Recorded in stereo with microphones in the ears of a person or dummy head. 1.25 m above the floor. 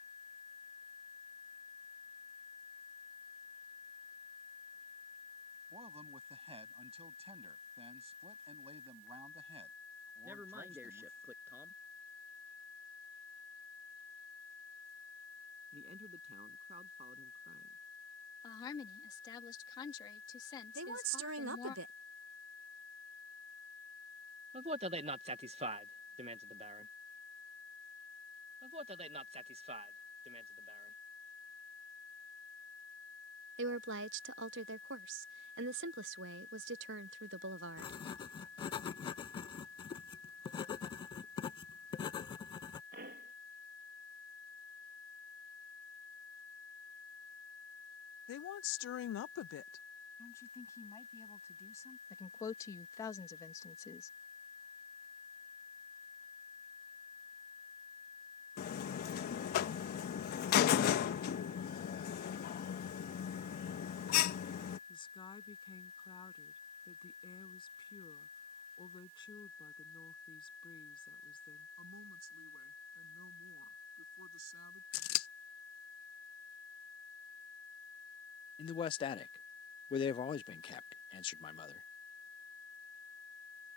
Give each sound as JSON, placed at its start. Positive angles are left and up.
{"t": 5.7, "sound": "a man speaking", "side_deg": -25}
{"t": 10.2, "sound": "a man speaking", "side_deg": -10}
{"t": 15.7, "sound": "a man speaking", "side_deg": -30}
{"t": 18.4, "sound": "a woman speaking", "side_deg": 20}
{"t": 20.8, "sound": "a woman speaking", "side_deg": -75}
{"t": 24.5, "sound": "a man speaking", "side_deg": -35}
{"t": 28.6, "sound": "a man speaking", "side_deg": -35}
{"t": 33.6, "sound": "a woman speaking", "side_deg": -60}
{"t": 37.8, "sound": "writing", "side_deg": 25}
{"t": 42.9, "sound": "a pop", "side_deg": -55}
{"t": 48.3, "sound": "a woman speaking", "side_deg": 75}
{"t": 50.2, "sound": "a woman speaking", "side_deg": 15}
{"t": 52.1, "sound": "a woman speaking", "side_deg": 20}
{"t": 58.6, "sound": "a buzzer", "side_deg": 50}
{"t": 64.9, "sound": "a woman speaking", "side_deg": 25}
{"t": 71.8, "sound": "a woman speaking", "side_deg": -75}
{"t": 74.9, "sound": "scissors", "side_deg": 70}
{"t": 78.6, "sound": "a man speaking", "side_deg": 25}